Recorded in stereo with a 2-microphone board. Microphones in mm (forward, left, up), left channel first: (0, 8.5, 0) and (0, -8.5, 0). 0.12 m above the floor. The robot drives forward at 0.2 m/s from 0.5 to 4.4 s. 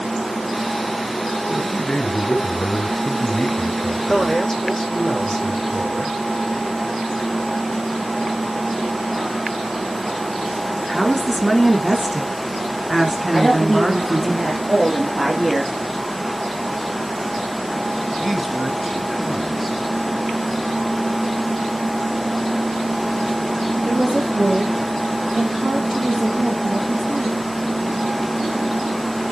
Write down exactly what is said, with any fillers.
Don't ask for someone else in the floor. How is this money invested? Asked Henry Dunbar. I don't believe in that hole in five years. These were coins. It was a gold and carved to resemble a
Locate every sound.
1.5 s a man speaking: 30° left (ahead or behind), 1.5 m
4.1 s a man speaking: 25° left (ahead or behind), 5.5 m
10.9 s a woman speaking: centre (ahead or behind), 1.3 m
13.3 s a woman speaking: 15° right (ahead or behind), 2.5 m
18.2 s a man speaking: 20° right (ahead or behind), 1.6 m
23.9 s a woman speaking: 65° right (ahead or behind), 3.5 m